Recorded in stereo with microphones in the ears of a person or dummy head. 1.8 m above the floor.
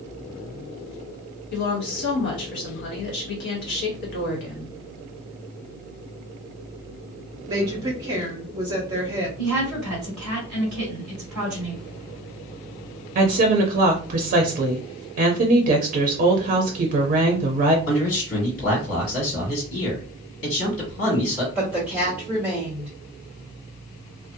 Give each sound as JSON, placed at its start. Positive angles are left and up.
{"t": 1.5, "sound": "a woman speaking", "side_deg": 55, "distance_m": 1.0}
{"t": 7.5, "sound": "a woman speaking", "side_deg": -20, "distance_m": 1.0}
{"t": 9.4, "sound": "a woman speaking", "side_deg": -5, "distance_m": 1.4}
{"t": 13.2, "sound": "a woman speaking", "side_deg": -45, "distance_m": 0.6}
{"t": 17.9, "sound": "a man speaking", "side_deg": 65, "distance_m": 1.5}
{"t": 21.6, "sound": "a woman speaking", "side_deg": -5, "distance_m": 1.2}